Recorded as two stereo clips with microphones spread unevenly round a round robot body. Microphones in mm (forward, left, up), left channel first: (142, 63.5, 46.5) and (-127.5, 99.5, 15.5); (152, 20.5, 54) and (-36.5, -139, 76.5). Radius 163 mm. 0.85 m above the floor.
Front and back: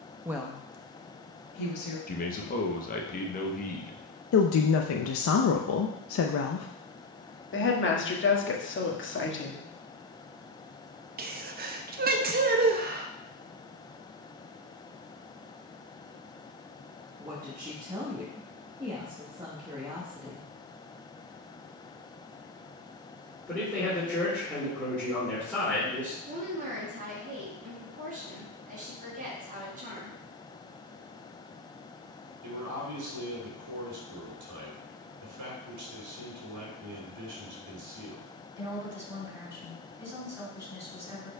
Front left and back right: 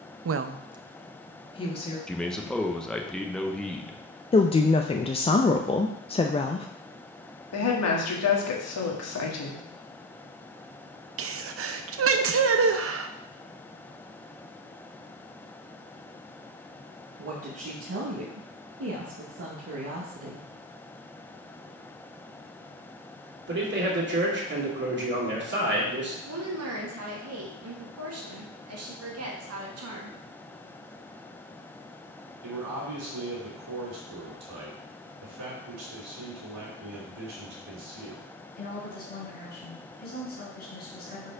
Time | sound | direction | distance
0.2 | a woman speaking | 115° right | 0.6 m
2.1 | a man speaking | 30° right | 0.9 m
4.3 | a woman speaking | 15° right | 0.6 m
7.5 | a woman speaking | 40° left | 1.6 m
11.2 | a sneeze | 150° right | 0.6 m
17.2 | a woman speaking | 115° right | 1.1 m
23.5 | a man speaking | 95° right | 2.5 m
26.3 | a woman speaking | 130° right | 1.7 m
32.4 | a man speaking | 165° right | 2.5 m
38.6 | a woman speaking | 95° left | 3 m